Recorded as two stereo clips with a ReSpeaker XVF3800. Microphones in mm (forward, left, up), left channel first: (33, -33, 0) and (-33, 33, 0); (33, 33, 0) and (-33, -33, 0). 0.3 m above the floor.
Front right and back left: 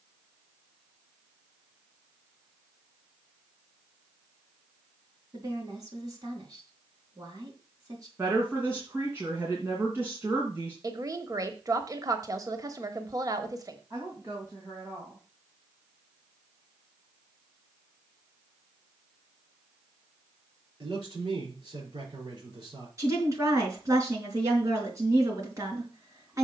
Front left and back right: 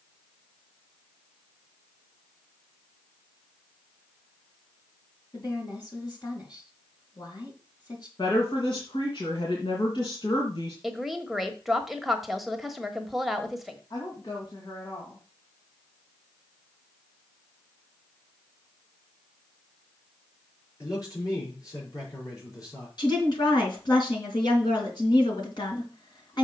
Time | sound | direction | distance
5.3 | a woman speaking | 85° left | 4 m
8.2 | a woman speaking | 70° left | 3 m
10.8 | a woman speaking | 140° left | 1.1 m
13.9 | a woman speaking | 80° left | 2.5 m
20.8 | a man speaking | 95° left | 5.5 m
23.0 | a woman speaking | 80° left | 4 m